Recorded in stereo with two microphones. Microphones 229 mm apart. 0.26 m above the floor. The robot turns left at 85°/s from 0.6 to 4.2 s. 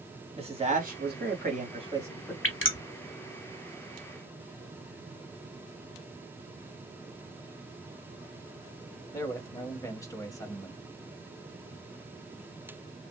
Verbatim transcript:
Missus Ash was very pretty in first place. Therewith, Merlin vanished away suddenly.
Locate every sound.
0.4 s a man speaking: 40° right, 1.4 m; by 2.3 s 175° left, 1.4 m
2.4 s dripping: 70° left (ahead or behind), 1.0 m; by 2.9 s 45° left (ahead or behind), 1.0 m
9.1 s a man speaking: 15° left (ahead or behind), 0.9 m